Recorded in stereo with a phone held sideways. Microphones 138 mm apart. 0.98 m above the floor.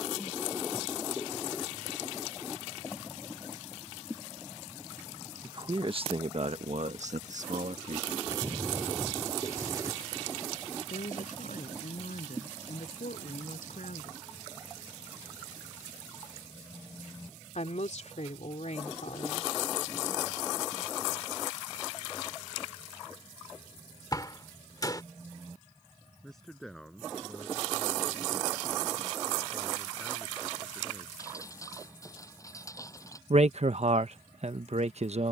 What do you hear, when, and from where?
5.4 s a man speaking: 30° right (ahead or behind); by 8.1 s 70° right (ahead or behind)
8.2 s an explosion: 25° right (ahead or behind)
10.9 s a woman speaking: 80° left
17.6 s a woman speaking: 60° left (ahead or behind)
24.1 s a door slam: 30° left (ahead or behind)
26.2 s a man speaking: 5° left (ahead or behind)
31.2 s dripping: 25° left (ahead or behind)
33.3 s a man speaking: 55° right (ahead or behind)